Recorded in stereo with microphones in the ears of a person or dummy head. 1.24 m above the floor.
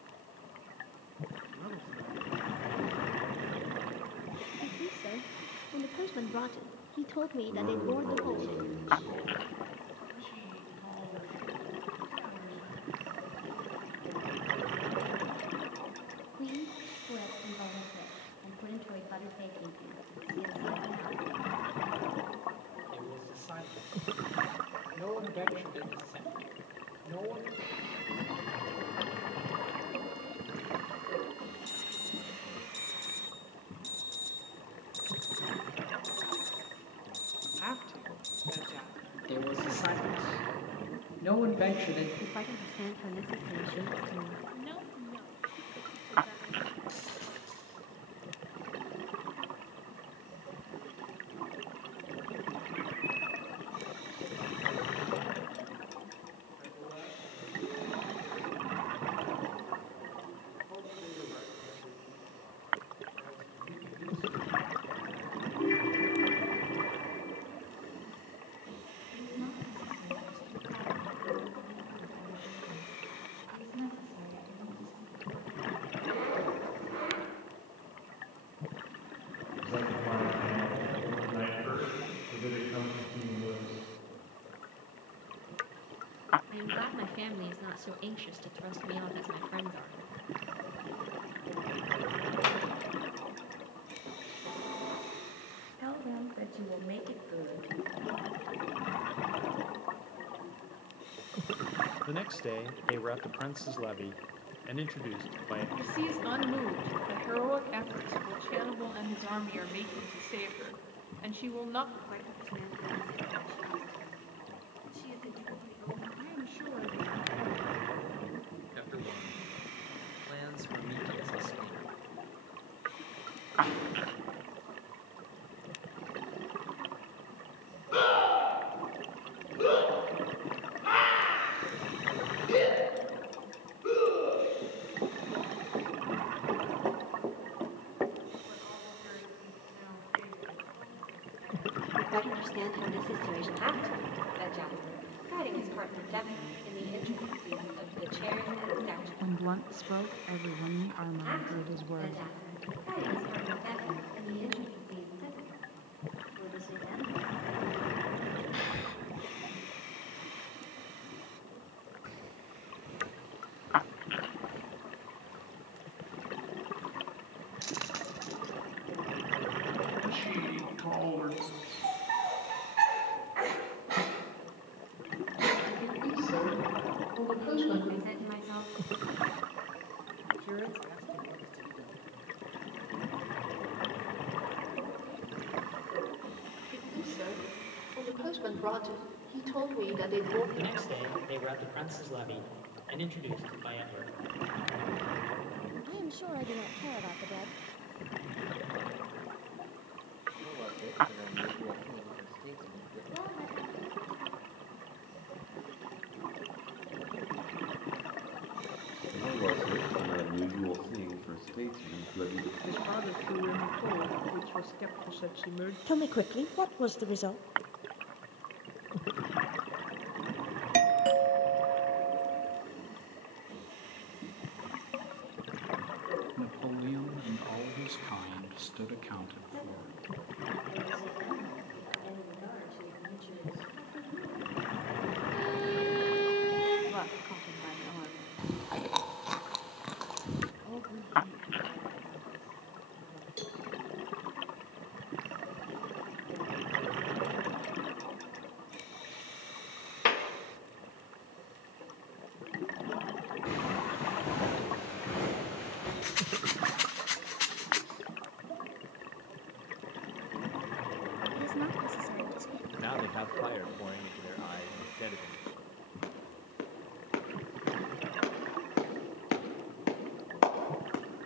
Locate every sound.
1.6 s a man speaking: 45° right (ahead or behind), 0.9 m; by 4.2 s 40° right (ahead or behind), 3 m
4.5 s a woman speaking: 35° left (ahead or behind), 0.6 m
7.5 s a man speaking: 15° right (ahead or behind), 9 m
10.1 s a man speaking: 65° left (ahead or behind), 9.5 m
16.4 s a woman speaking: 45° left (ahead or behind), 1.7 m
22.9 s a man speaking: 10° right (ahead or behind), 4.5 m
27.5 s a violin: 20° right (ahead or behind), 3 m
31.7 s an alarm: 70° right (ahead or behind), 5.5 m
37.6 s a woman speaking: centre (ahead or behind), 2.5 m
39.3 s a man speaking: 60° left (ahead or behind), 3 m
42.2 s a woman speaking: 10° left (ahead or behind), 1.2 m
44.5 s a woman speaking: 5° left (ahead or behind), 2 m
46.9 s a dropped coin: 40° left (ahead or behind), 6 m
52.7 s a bird: 65° right (ahead or behind), 2.5 m
56.6 s a man speaking: centre (ahead or behind), 5 m
63.6 s a man speaking: 30° right (ahead or behind), 8 m
65.6 s a ringtone: 25° left (ahead or behind), 0.8 m
69.1 s a woman speaking: 85° right, 6.5 m
76.0 s a zipper: 85° right, 6 m
79.6 s a man speaking: 10° left (ahead or behind), 7 m
86.5 s a woman speaking: 45° right (ahead or behind), 1.3 m
92.4 s a clap: 80° left, 1.4 m
94.0 s dishes clattering: 35° right (ahead or behind), 4 m
95.8 s a woman speaking: 65° right (ahead or behind), 2.5 m
102.1 s a man speaking: 5° left (ahead or behind), 0.7 m
105.8 s a woman speaking: 10° right (ahead or behind), 2 m
111.9 s a woman speaking: 70° left (ahead or behind), 3 m
116.2 s a woman speaking: 50° right (ahead or behind), 1.9 m
118.8 s a man speaking: 60° right (ahead or behind), 1.6 m
123.6 s a door slam: 50° left (ahead or behind), 6 m
127.9 s a scream: 70° left (ahead or behind), 7.5 m
134.6 s running footsteps: 40° right (ahead or behind), 3 m; by 138.4 s centre (ahead or behind), 2.5 m
138.5 s a woman speaking: 75° right (ahead or behind), 6.5 m
142.0 s a woman speaking: 5° left (ahead or behind), 3.5 m
143.6 s a woman speaking: 10° right (ahead or behind), 5.5 m
149.2 s a woman speaking: 75° right (ahead or behind), 0.6 m
151.2 s a woman speaking: 15° right (ahead or behind), 7 m
155.2 s a woman speaking: 65° left (ahead or behind), 3.5 m
158.5 s breathing: 60° left (ahead or behind), 0.9 m
162.1 s footsteps: 20° right (ahead or behind), 1.3 m; by 168.6 s 55° right (ahead or behind), 8 m
167.6 s a dropped coin: 25° right (ahead or behind), 1.0 m
170.0 s a man speaking: 60° right (ahead or behind), 3 m
171.4 s a dog barking: 60° right (ahead or behind), 3.5 m
175.7 s a woman speaking: 25° left (ahead or behind), 7.5 m
177.9 s a woman speaking: 80° right, 2 m
180.3 s a man speaking: 55° right (ahead or behind), 1.9 m
186.6 s a woman speaking: 15° right (ahead or behind), 5 m
190.6 s a man speaking: 25° right (ahead or behind), 4 m
195.9 s a woman speaking: 20° right (ahead or behind), 0.5 m
200.3 s a man speaking: 20° right (ahead or behind), 2.5 m
203.1 s a woman speaking: 35° left (ahead or behind), 3 m
209.1 s a man speaking: 25° left (ahead or behind), 1.6 m
212.7 s a woman speaking: 50° left (ahead or behind), 1.1 m
215.9 s a woman speaking: 25° left (ahead or behind), 0.6 m
220.7 s a doorbell: 35° right (ahead or behind), 0.5 m
226.4 s a man speaking: 85° right, 1.5 m
229.5 s a woman speaking: 35° left (ahead or behind), 4.5 m
233.8 s a woman speaking: 10° left (ahead or behind), 4.5 m
235.3 s a violin: 25° left (ahead or behind), 1.8 m
236.9 s a woman speaking: 10° left (ahead or behind), 1.4 m
238.4 s chewing: centre (ahead or behind), 0.5 m
240.6 s a woman speaking: 5° left (ahead or behind), 2.5 m
243.4 s a cowbell: 30° right (ahead or behind), 2 m
250.1 s a clap: 55° left (ahead or behind), 1.5 m
253.4 s footsteps: 20° left (ahead or behind), 8 m; by 255.9 s 5° left (ahead or behind), 9 m
256.0 s a rattle: 80° left, 1.0 m
261.4 s a woman speaking: 55° right (ahead or behind), 0.8 m
262.8 s a man speaking: 15° left (ahead or behind), 0.8 m
265.5 s a clap: 70° left (ahead or behind), 2 m